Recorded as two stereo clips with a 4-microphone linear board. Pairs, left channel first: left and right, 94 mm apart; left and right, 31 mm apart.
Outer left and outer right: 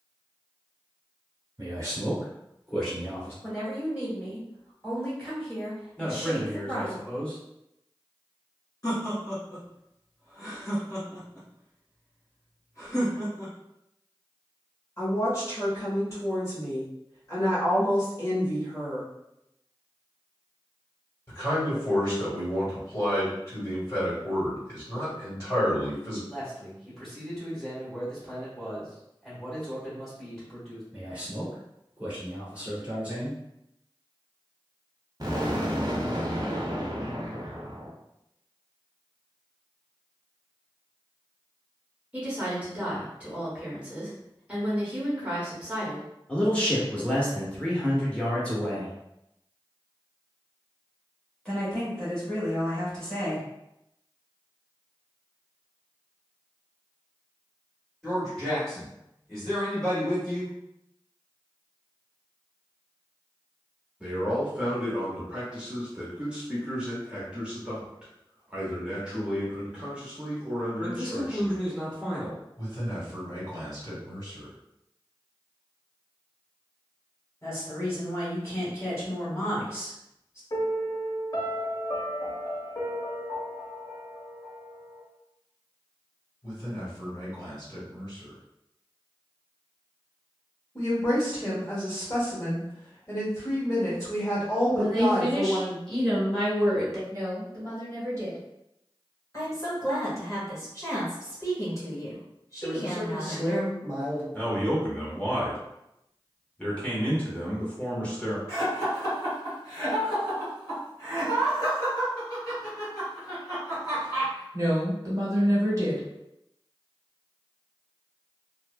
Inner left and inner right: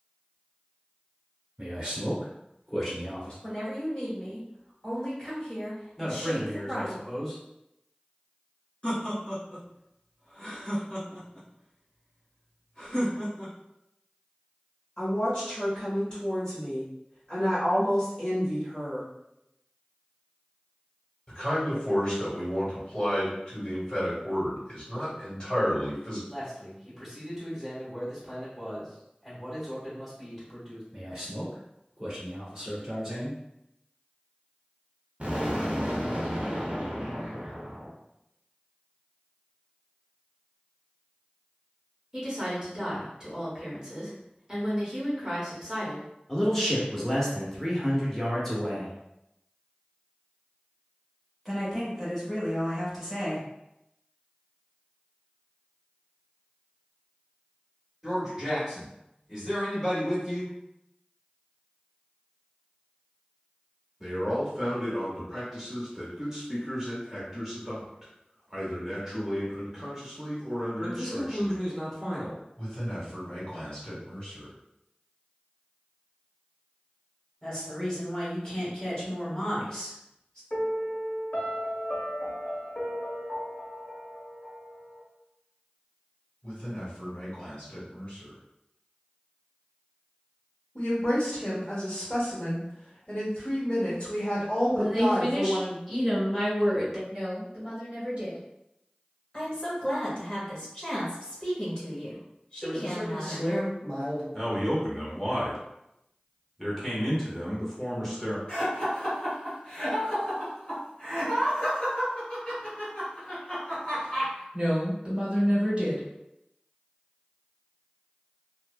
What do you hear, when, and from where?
1.6 s a man speaking: 40° right (ahead or behind), 1.4 m; by 3.3 s 25° left (ahead or behind), 1.2 m
3.4 s a woman speaking: 20° left (ahead or behind), 1.2 m
6.0 s a man speaking: 10° left (ahead or behind), 0.8 m
8.8 s laughter: 35° left (ahead or behind), 1.7 m
15.0 s a woman speaking: 30° left (ahead or behind), 1.6 m
21.3 s a man speaking: 30° left (ahead or behind), 1.7 m
26.3 s a man speaking: 5° right (ahead or behind), 1.5 m
30.9 s a man speaking: 10° right (ahead or behind), 1.4 m
35.2 s an explosion: 45° right (ahead or behind), 0.8 m
42.1 s a woman speaking: 15° right (ahead or behind), 1.3 m
46.3 s a man speaking: 10° left (ahead or behind), 0.8 m
51.5 s a woman speaking: 5° left (ahead or behind), 1.6 m
58.0 s a man speaking: centre (ahead or behind), 1.6 m
64.0 s a man speaking: 10° right (ahead or behind), 0.9 m
70.8 s a man speaking: 10° left (ahead or behind), 0.8 m
72.6 s a man speaking: 35° left (ahead or behind), 1.8 m
77.4 s a woman speaking: 25° left (ahead or behind), 1.3 m
80.5 s a piano: 45° left (ahead or behind), 0.6 m
86.4 s a man speaking: 35° left (ahead or behind), 1.8 m
90.8 s a woman speaking: 30° left (ahead or behind), 1.1 m
94.8 s a woman speaking: centre (ahead or behind), 1.5 m
97.1 s a woman speaking: 25° right (ahead or behind), 1.4 m
99.3 s a woman speaking: 35° left (ahead or behind), 1.4 m
102.6 s a man speaking: 25° left (ahead or behind), 1.1 m
104.3 s a man speaking: 10° left (ahead or behind), 0.8 m
108.5 s laughter: 40° left (ahead or behind), 1.8 m
114.5 s a woman speaking: 40° right (ahead or behind), 1.1 m